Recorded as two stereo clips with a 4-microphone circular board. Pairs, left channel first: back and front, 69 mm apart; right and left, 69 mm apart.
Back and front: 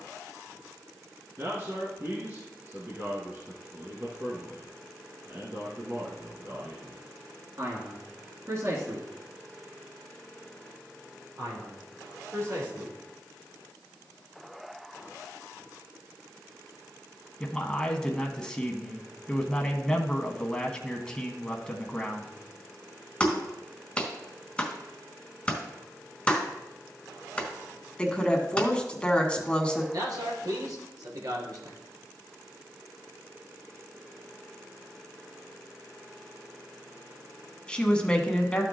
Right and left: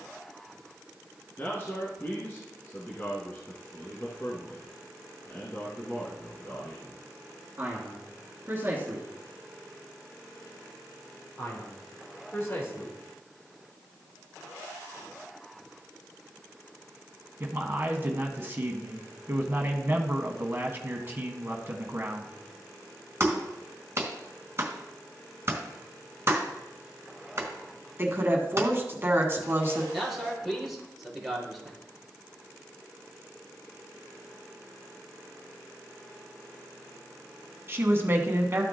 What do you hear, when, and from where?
1.4 s a man speaking: 40° right, 1.8 m
7.6 s a man speaking: 35° left, 2.5 m
11.4 s a man speaking: 40° right, 4 m
17.4 s a man speaking: 110° left, 1.1 m
23.2 s a clap: 110° left, 1.8 m
28.0 s a woman speaking: 115° left, 1.5 m
29.9 s a man speaking: straight ahead, 3.5 m
37.7 s a woman speaking: 115° left, 1.3 m